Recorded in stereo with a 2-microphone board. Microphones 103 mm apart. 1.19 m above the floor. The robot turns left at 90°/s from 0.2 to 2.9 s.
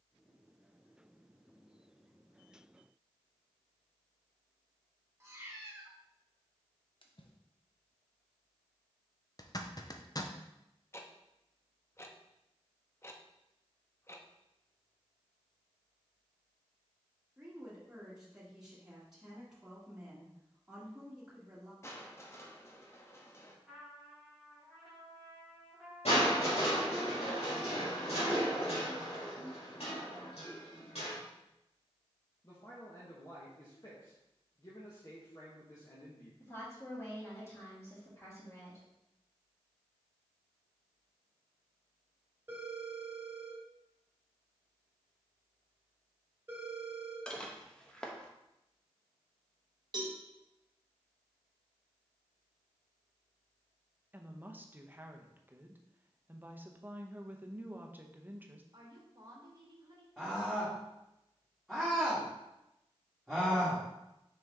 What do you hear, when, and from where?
5.2 s a cat meowing: 25° right (ahead or behind), 1.2 m
7.0 s a splash: 55° left (ahead or behind), 0.8 m
9.4 s a zipper: 40° left (ahead or behind), 0.6 m
10.9 s ticking: 25° left (ahead or behind), 0.6 m
17.4 s a woman speaking: 5° right (ahead or behind), 1.7 m
21.8 s crushing: 25° left (ahead or behind), 0.9 m
23.7 s a trumpet: 5° right (ahead or behind), 2.0 m
26.1 s crushing: 80° left, 3 m
32.4 s a man speaking: 35° left (ahead or behind), 1.3 m
36.4 s a woman speaking: 30° left (ahead or behind), 2.5 m
42.5 s a phone ringing: 20° right (ahead or behind), 3 m
47.3 s dishes clattering: 10° left (ahead or behind), 0.8 m
49.9 s a cowbell: 45° right (ahead or behind), 1.3 m
54.1 s a woman speaking: 20° right (ahead or behind), 0.8 m
58.7 s a woman speaking: 40° right (ahead or behind), 2 m
60.2 s a scream: centre (ahead or behind), 1.9 m